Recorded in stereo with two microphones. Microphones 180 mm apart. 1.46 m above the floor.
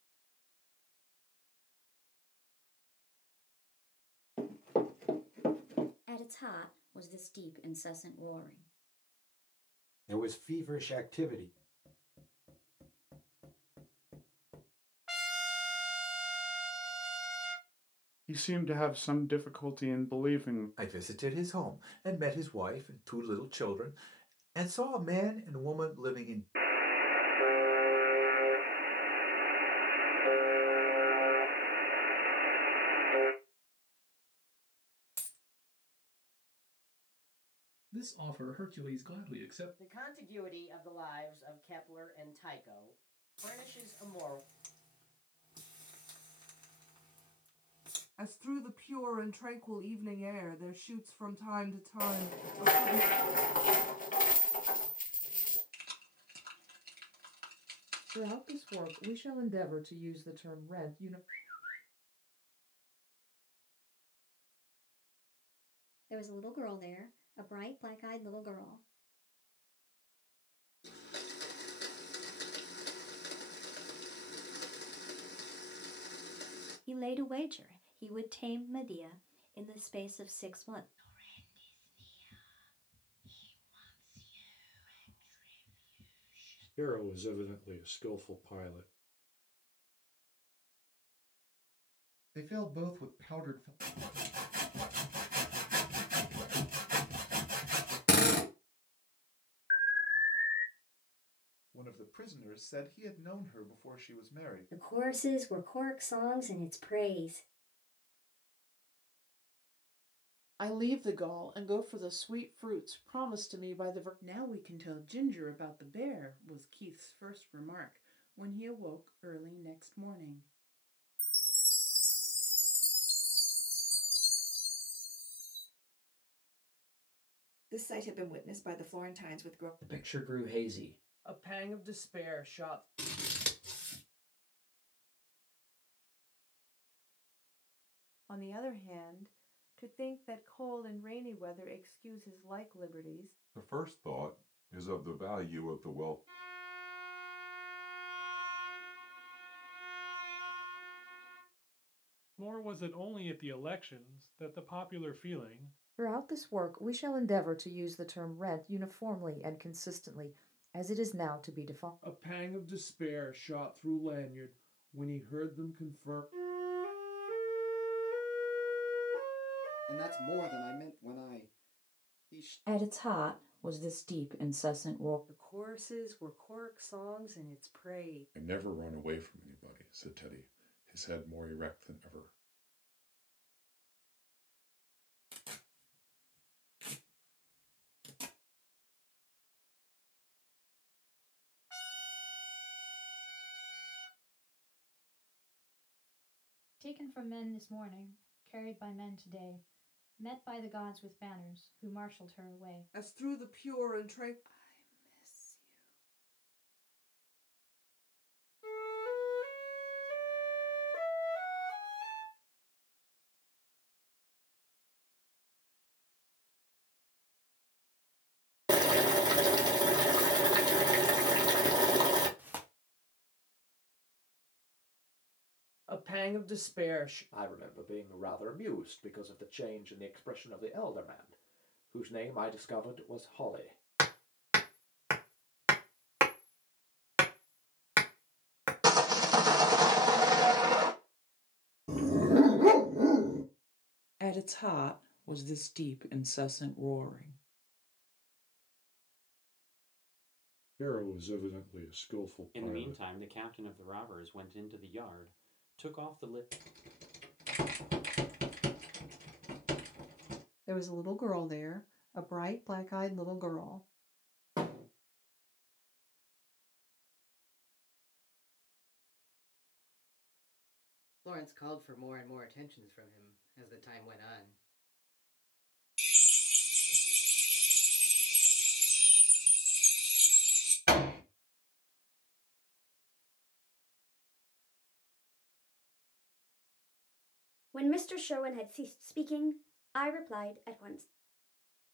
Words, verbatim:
At its heart was this deep, incessant roaring. There was feverish activity. He seemed to have some difficulty in believing. I visited his home and met his wife and two little children and saw a man and a woman living in This offer Hercules gladly accepted. The contiguity of the lives of Kepler and Tycho furnishes a moral as through the pure and tranquil evening air there shoots from time to time a Throughout this work we shall endeavor to use the term rent uni- There was a little girl there, a bright, black-eyed little girl. He laid a wager he would tame Medea in the space of six months. Your end is near. He wants you retribution. Hero was evidently a skillful pilot. They failed both with powdered... One of the prisoners said he had known her before she was married. The choruses were choric songs in its praise. I leave the gall and go for the sweet fruits promised to me by the... Ver- now we can tell Ginger about the bear, was Keith's first remark when he awoke early next morning. This sight had been witnessed by the Florentines with... Gro- the picture grew hazy. A pang of despair shot. On the other hand, to think that cold and rainy weather excuse his like liberties. The first thought is of the value of the wealth. Nor was it only at the elections that the popular feeling. Throughout this work, we shall endeavor to use the term rent uniformly and consistently, as it is now to be defined. A pang of despair shot through Lanyard when he heard them confirm. And that's more than I meant when I... Sh- At its heart was this deep, incessant roar. The choruses were choric songs in its praise. I never run away from anybody, said Teddy, his head more erect than ever. Taken from men this morning, carried by men today, met by the gods with banners, who marshaled her away. As through the pure and tranquil... I miss A pang of despair. Sh- I remember being rather amused because of the change in the expression of the elder man, whose name I discovered was Holly. At its heart was this deep, incessant roaring. Hero was evidently a skillful pilot. In the meantime, the captain of the robbers went into the yard, took off the lid. There was a little girl there, a bright, black-eyed little girl. Florence called for more and more attentions from him as the time went on. When Mister Sherwin had ceased speaking, I replied at once.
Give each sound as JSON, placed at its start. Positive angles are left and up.
{"t": 4.4, "sound": "running footsteps", "side_deg": 5, "distance_m": 1.8}
{"t": 6.1, "sound": "a woman speaking", "side_deg": 65, "distance_m": 0.7}
{"t": 10.1, "sound": "a man speaking", "side_deg": 20, "distance_m": 1.1}
{"t": 11.6, "sound": "tapping", "side_deg": -20, "distance_m": 1.2}
{"t": 15.1, "sound": "a trumpet", "side_deg": -5, "distance_m": 0.7}
{"t": 18.3, "sound": "a man speaking", "side_deg": 10, "distance_m": 0.6}
{"t": 20.8, "sound": "a man speaking", "side_deg": -20, "distance_m": 0.9}
{"t": 26.6, "sound": "a buzzer", "side_deg": -70, "distance_m": 0.8}
{"t": 35.2, "sound": "a dropped coin", "side_deg": 15, "distance_m": 1.5}
{"t": 37.9, "sound": "a man speaking", "side_deg": -80, "distance_m": 1.4}
{"t": 39.8, "sound": "a man speaking", "side_deg": 15, "distance_m": 1.3}
{"t": 43.4, "sound": "frying", "side_deg": -25, "distance_m": 1.1}
{"t": 48.2, "sound": "a woman speaking", "side_deg": -15, "distance_m": 1.3}
{"t": 52.0, "sound": "a rattle", "side_deg": 50, "distance_m": 0.5}
{"t": 55.7, "sound": "keys jangling", "side_deg": -60, "distance_m": 0.8}
{"t": 58.1, "sound": "a woman speaking", "side_deg": -80, "distance_m": 0.5}
{"t": 61.3, "sound": "a bird", "side_deg": 30, "distance_m": 1.0}
{"t": 66.1, "sound": "a woman speaking", "side_deg": 60, "distance_m": 0.7}
{"t": 70.8, "sound": "a blender", "side_deg": 75, "distance_m": 0.7}
{"t": 76.9, "sound": "a woman speaking", "side_deg": -5, "distance_m": 0.7}
{"t": 81.0, "sound": "whispering", "side_deg": -80, "distance_m": 1.4}
{"t": 86.8, "sound": "a man speaking", "side_deg": 45, "distance_m": 0.7}
{"t": 92.3, "sound": "a man speaking", "side_deg": -80, "distance_m": 1.3}
{"t": 93.8, "sound": "sawing", "side_deg": -50, "distance_m": 1.1}
{"t": 98.1, "sound": "a drill", "side_deg": 65, "distance_m": 0.8}
{"t": 99.7, "sound": "an alarm", "side_deg": 65, "distance_m": 1.2}
{"t": 101.7, "sound": "a man speaking", "side_deg": 65, "distance_m": 0.9}
{"t": 104.7, "sound": "a woman speaking", "side_deg": 70, "distance_m": 0.9}
{"t": 110.6, "sound": "a woman speaking", "side_deg": -25, "distance_m": 0.7}
{"t": 114.2, "sound": "a woman speaking", "side_deg": -75, "distance_m": 0.7}
{"t": 121.2, "sound": "a chime", "side_deg": -15, "distance_m": 1.2}
{"t": 127.7, "sound": "a woman speaking", "side_deg": -50, "distance_m": 0.8}
{"t": 129.8, "sound": "a man speaking", "side_deg": -20, "distance_m": 0.9}
{"t": 131.2, "sound": "a woman speaking", "side_deg": -15, "distance_m": 1.2}
{"t": 133.0, "sound": "scissors", "side_deg": 5, "distance_m": 1.2}
{"t": 138.3, "sound": "a woman speaking", "side_deg": 10, "distance_m": 0.7}
{"t": 143.6, "sound": "a man speaking", "side_deg": -20, "distance_m": 1.2}
{"t": 146.3, "sound": "a violin", "side_deg": -25, "distance_m": 1.1}
{"t": 152.4, "sound": "a man speaking", "side_deg": 5, "distance_m": 0.5}
{"t": 156.0, "sound": "a woman speaking", "side_deg": -20, "distance_m": 0.5}
{"t": 162.0, "sound": "a woman speaking", "side_deg": 80, "distance_m": 1.3}
{"t": 166.3, "sound": "a flute", "side_deg": -45, "distance_m": 0.9}
{"t": 169.9, "sound": "a man speaking", "side_deg": 70, "distance_m": 0.7}
{"t": 172.7, "sound": "a woman speaking", "side_deg": -15, "distance_m": 0.5}
{"t": 175.3, "sound": "a woman speaking", "side_deg": -10, "distance_m": 0.8}
{"t": 178.3, "sound": "a man speaking", "side_deg": -60, "distance_m": 0.6}
{"t": 185.3, "sound": "tearing paper", "side_deg": -30, "distance_m": 0.8}
{"t": 191.7, "sound": "a trumpet", "side_deg": 10, "distance_m": 1.3}
{"t": 196.8, "sound": "a woman speaking", "side_deg": 5, "distance_m": 1.3}
{"t": 202.9, "sound": "a woman speaking", "side_deg": 60, "distance_m": 0.7}
{"t": 204.4, "sound": "whispering", "side_deg": 65, "distance_m": 0.7}
{"t": 208.6, "sound": "a flute", "side_deg": 25, "distance_m": 0.7}
{"t": 218.7, "sound": "boiling", "side_deg": -25, "distance_m": 0.8}
{"t": 222.4, "sound": "tearing paper", "side_deg": -10, "distance_m": 0.5}
{"t": 225.9, "sound": "a woman speaking", "side_deg": -20, "distance_m": 1.1}
{"t": 227.3, "sound": "a man speaking", "side_deg": 40, "distance_m": 0.7}
{"t": 234.0, "sound": "hammering", "side_deg": -10, "distance_m": 0.9}
{"t": 238.8, "sound": "sawing", "side_deg": -20, "distance_m": 0.6}
{"t": 241.9, "sound": "a dog barking", "side_deg": -35, "distance_m": 1.1}
{"t": 244.2, "sound": "a woman speaking", "side_deg": 55, "distance_m": 0.6}
{"t": 250.8, "sound": "a man speaking", "side_deg": 35, "distance_m": 0.5}
{"t": 252.5, "sound": "a man speaking", "side_deg": -40, "distance_m": 0.8}
{"t": 256.5, "sound": "a rattle", "side_deg": -45, "distance_m": 1.7}
{"t": 260.7, "sound": "a woman speaking", "side_deg": 15, "distance_m": 0.7}
{"t": 264.6, "sound": "a thud", "side_deg": -25, "distance_m": 1.2}
{"t": 271.2, "sound": "a man speaking", "side_deg": 70, "distance_m": 1.0}
{"t": 276.0, "sound": "a drill", "side_deg": 0, "distance_m": 0.8}
{"t": 280.9, "sound": "a door slam", "side_deg": -60, "distance_m": 1.2}
{"t": 287.7, "sound": "a woman speaking", "side_deg": 5, "distance_m": 0.8}